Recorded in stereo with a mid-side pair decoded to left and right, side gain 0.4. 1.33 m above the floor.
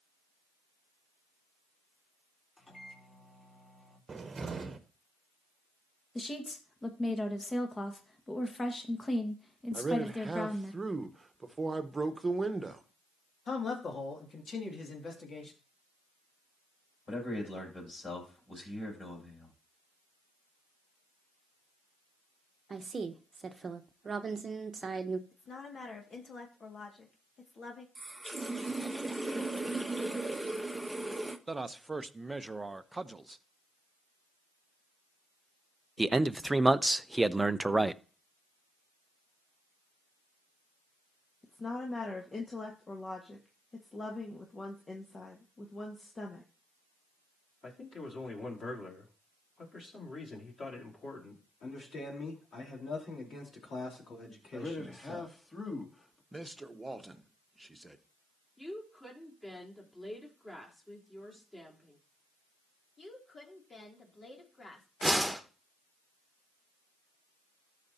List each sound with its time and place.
2.6 s a microwave: 25° left, 3.5 m
4.1 s a cupboard door: 40° right, 1.1 m
6.2 s a woman speaking: 20° left, 1.6 m
9.7 s a man speaking: 30° right, 1.2 m
13.5 s a man speaking: 50° left, 2.5 m
17.1 s a man speaking: 40° left, 6 m
22.7 s a woman speaking: 45° right, 0.9 m
25.3 s a woman speaking: 50° left, 1.9 m
27.9 s a running tap: 25° right, 0.9 m
31.5 s a man speaking: 25° right, 0.7 m
36.0 s a man speaking: 20° right, 0.6 m
41.4 s a woman speaking: 30° left, 1.6 m
47.6 s a man speaking: 45° left, 3.5 m
51.6 s a man speaking: 55° left, 3.5 m
54.5 s a man speaking: 30° left, 2.5 m
56.3 s a man speaking: 20° right, 1.2 m
58.6 s a woman speaking: 20° left, 3.5 m
63.0 s a woman speaking: 40° left, 3 m
65.0 s a whoosh: 20° right, 1.4 m